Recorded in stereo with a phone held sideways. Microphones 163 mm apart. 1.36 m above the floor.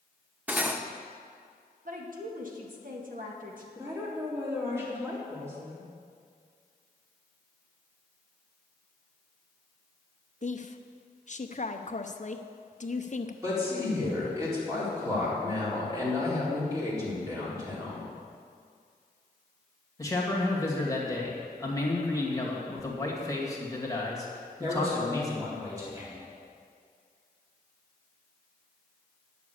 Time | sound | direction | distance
0.5 | cutlery clinking | 10° right (ahead or behind) | 0.8 m
1.9 | a woman speaking | 60° right (ahead or behind) | 2 m
3.8 | a woman speaking | 15° right (ahead or behind) | 3.5 m
10.4 | a woman speaking | 50° left (ahead or behind) | 0.8 m
13.4 | a woman speaking | 20° right (ahead or behind) | 4 m
20.0 | a man speaking | 20° left (ahead or behind) | 2.5 m
24.6 | a man speaking | 20° right (ahead or behind) | 4 m